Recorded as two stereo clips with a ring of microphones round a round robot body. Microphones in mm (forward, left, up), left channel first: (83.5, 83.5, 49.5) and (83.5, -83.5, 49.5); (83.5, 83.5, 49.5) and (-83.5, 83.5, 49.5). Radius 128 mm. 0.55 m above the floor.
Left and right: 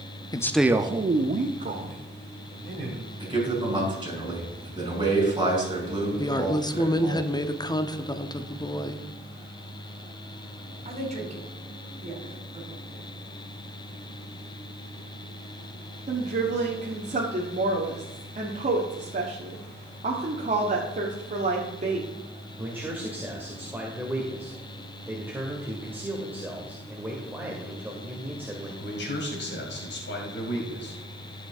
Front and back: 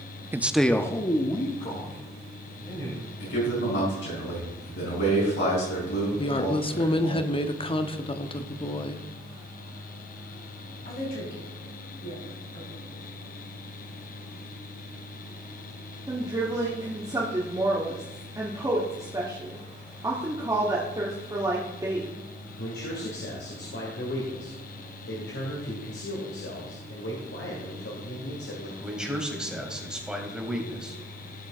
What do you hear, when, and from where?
0.3 s a man speaking: 120° left, 0.6 m; by 3.1 s 60° right, 2.5 m
3.2 s a man speaking: 30° right, 6 m
6.2 s a woman speaking: 35° left, 1.0 m
10.8 s a woman speaking: 40° right, 3.5 m
16.1 s a woman speaking: 115° right, 1.4 m
22.6 s a man speaking: 10° right, 2 m
28.8 s a man speaking: 95° left, 3 m